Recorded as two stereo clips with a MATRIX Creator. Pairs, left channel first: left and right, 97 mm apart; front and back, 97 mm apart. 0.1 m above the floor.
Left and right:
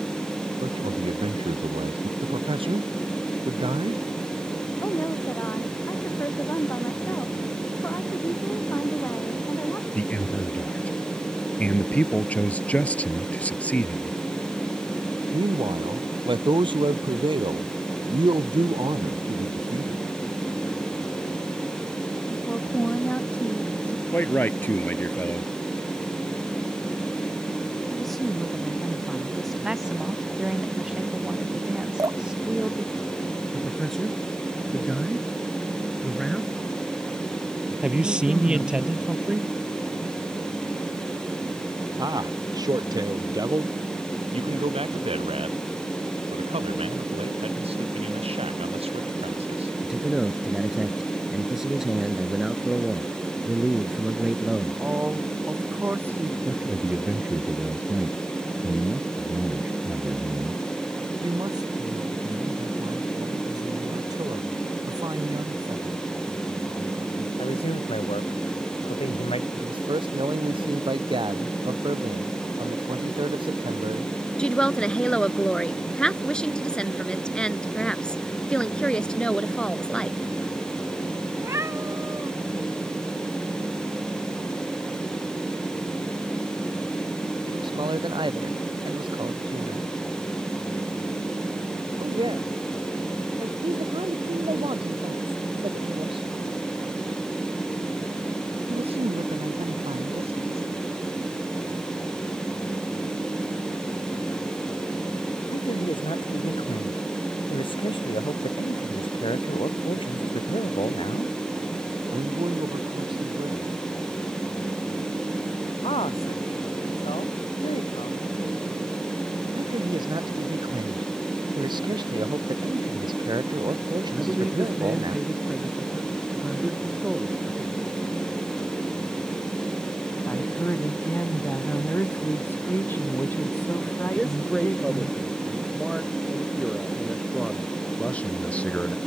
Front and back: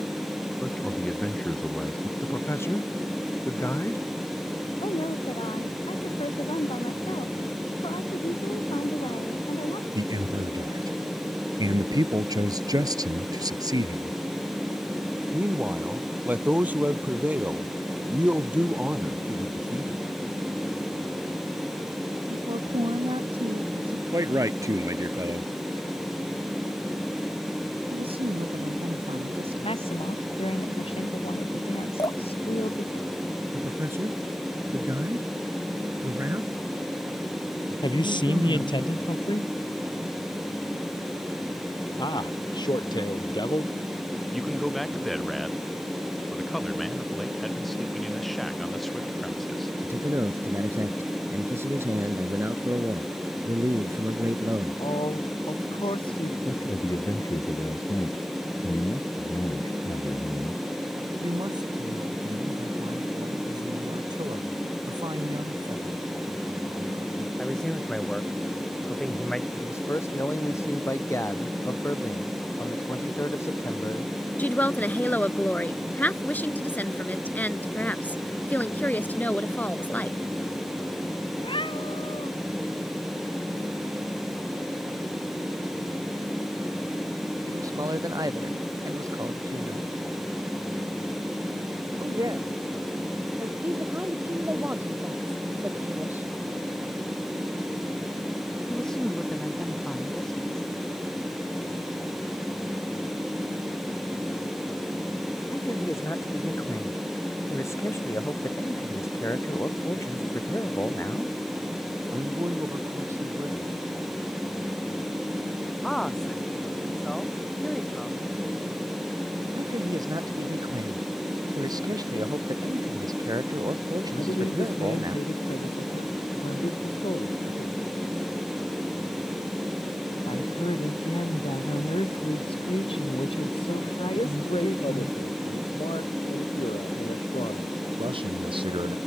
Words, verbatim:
But are the adventures of life keep the professor? The guide? Oh no, said I. I prefer to run by myself, for I could easily find a way, and I want to. The emperor wept, and the people chose Justin to succeed him. Meanwhile, let those who have prevailed yield due honor to the defeated. Before pouring out tea. Quite right, too, my dear fellow. Maximum during the mission for one of the events. The professor? The guide? The ramp? Have you seen the intendant, Humphrey? Ah, short-tailed devil. You can go back to bed, Rab. For the colored man, Blake had been sleeping in his shack on the Swift premises. He took an oath to that effect and kissed his hand and went out for a walk, relieved from a great load. Oh, of course he... What are the adventures of our camp? They must acknowledge other hands. We must do it to find another feather. I resumed my work, hoping he might be first knowingly seen by Gad of Berlin on the twenty-third of September. She dwelt in a halo of glory, half wishing to descend from it, and, perhaps, feeling curious to know what a fall was like. Smaller than either, and was called Tina. Oh, yes. And he's the kind of thing they want, said the English. He was soon with an identifying list. He is not to be claimed. There is scarcely a hope that anything in his character or fortune is repairable now. Are you going over Clemson Bridge? Ah, so, here you come. Hopefully he is not to be reclaimed. There is scarcely a hope that anything in his character or fortune is repairable now. I heard of men that unearthly screeching which was so frightening. Great other smart and pure and a fun. Flushing the cigarette.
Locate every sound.
0.6 s a man speaking: 80° right
2.2 s a man speaking: 65° right
4.8 s a woman speaking: 25° left
9.9 s a man speaking: 160° left
15.3 s a man speaking: 110° right
22.3 s a woman speaking: 165° left
24.1 s a man speaking: 150° left
27.9 s a woman speaking: straight behind
29.6 s a woman speaking: 10° right
32.0 s dripping: 40° right
33.5 s a man speaking: 170° left
37.8 s a man speaking: 10° right
42.0 s a man speaking: 40° right
44.3 s a man speaking: 90° right
49.8 s a man speaking: 165° right
54.8 s a man speaking: 20° right
56.5 s a man speaking: 20° right
61.2 s a man speaking: 135° right
67.4 s a man speaking: 85° left
69.5 s a man speaking: 60° right
74.4 s a woman speaking: 30° left
81.4 s a cat meowing: 30° right
87.5 s a man speaking: 125° right
92.0 s a woman speaking: 125° right
93.6 s a woman speaking: 110° right
98.7 s a woman speaking: 85° right
105.5 s a man speaking: 60° left
112.1 s a man speaking: 120° right
115.8 s a woman speaking: 85° left
119.5 s a man speaking: 130° right
124.2 s a man speaking: 10° right
130.3 s a woman speaking: 20° left
134.1 s a man speaking: straight ahead
138.0 s a man speaking: 165° left